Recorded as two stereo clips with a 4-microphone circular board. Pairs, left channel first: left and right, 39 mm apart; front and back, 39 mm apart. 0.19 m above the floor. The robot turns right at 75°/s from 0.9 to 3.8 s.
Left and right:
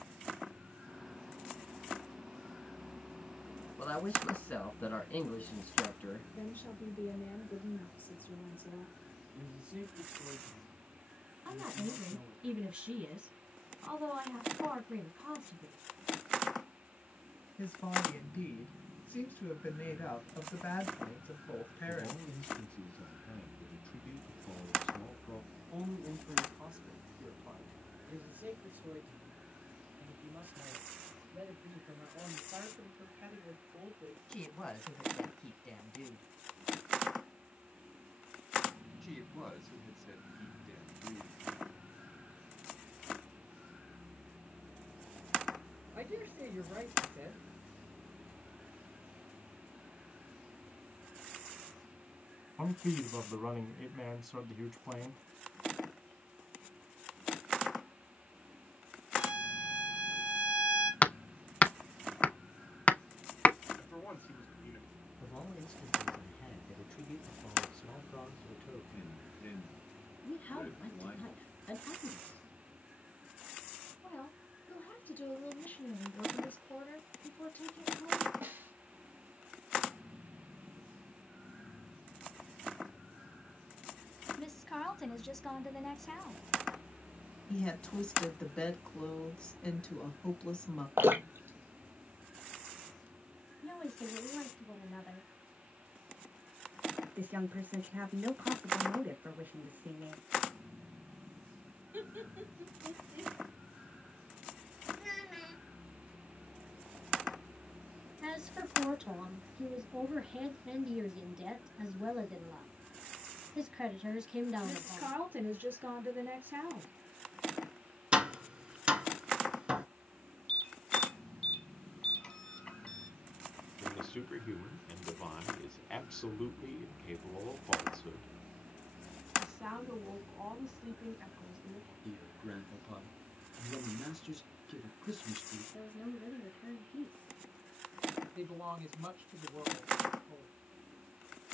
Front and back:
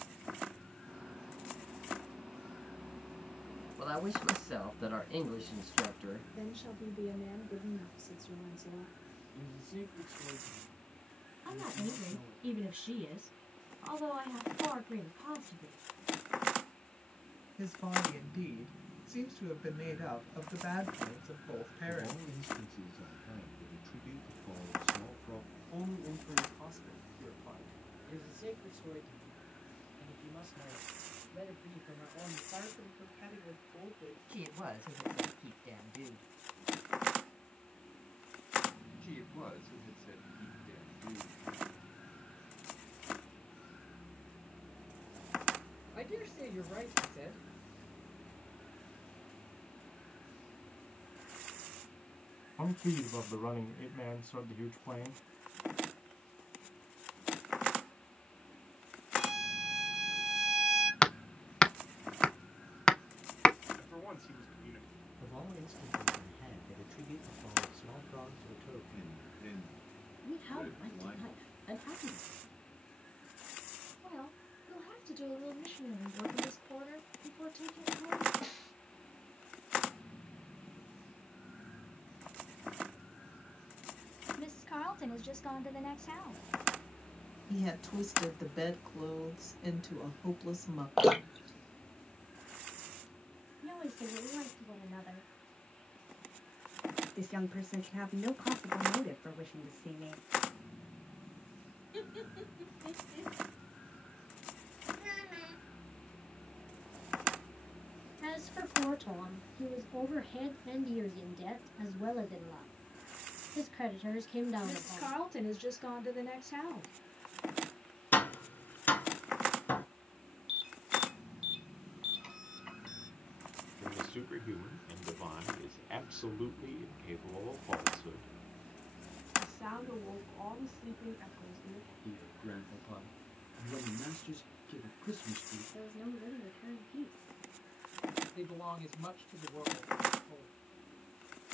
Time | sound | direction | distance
3.8 | a woman speaking | 105° left | 2.5 m
6.3 | a woman speaking | 75° left | 2.5 m
9.3 | a man speaking | 85° right | 1.7 m
11.4 | a woman speaking | 135° right | 2 m
17.6 | a woman speaking | 105° left | 2 m
21.9 | a man speaking | 75° left | 1.7 m
25.5 | a man speaking | 105° right | 1.1 m
28.1 | a man speaking | 110° right | 2.5 m
32.5 | a woman speaking | 115° right | 2.5 m
34.3 | a woman speaking | 145° left | 1.4 m
39.0 | a woman speaking | straight ahead | 1.1 m
45.9 | a man speaking | 95° right | 3.5 m
52.6 | a man speaking | 5° right | 1.6 m
59.1 | a violin | 105° right | 0.8 m
61.0 | hammering | 65° left | 0.6 m
63.8 | a man speaking | 90° left | 2.5 m
65.2 | a man speaking | 125° left | 1.7 m
68.9 | a man speaking | 60° left | 2.5 m
70.2 | a man speaking | 60° left | 2.5 m
74.0 | a woman speaking | 60° left | 3 m
78.4 | a snare drum | 90° right | 1.3 m
84.4 | a woman speaking | 25° left | 1.1 m
87.5 | a woman speaking | 90° left | 1.6 m
91.0 | dripping | 95° right | 1.1 m
93.6 | a woman speaking | 100° left | 1.1 m
97.2 | a woman speaking | 105° right | 3 m
101.9 | laughter | 85° right | 3 m
105.0 | a child speaking | 165° left | 0.8 m
108.2 | a woman speaking | 90° right | 1.4 m
114.6 | a woman speaking | 85° right | 3 m
118.1 | tapping | 30° right | 0.8 m
120.5 | an alarm | 125° left | 1.4 m
123.8 | a man speaking | 145° left | 1.3 m
129.4 | a woman speaking | 130° right | 1.1 m
132.0 | a man speaking | 15° right | 1.1 m
135.7 | a woman speaking | 55° left | 1.8 m
138.3 | a woman speaking | 60° right | 1.8 m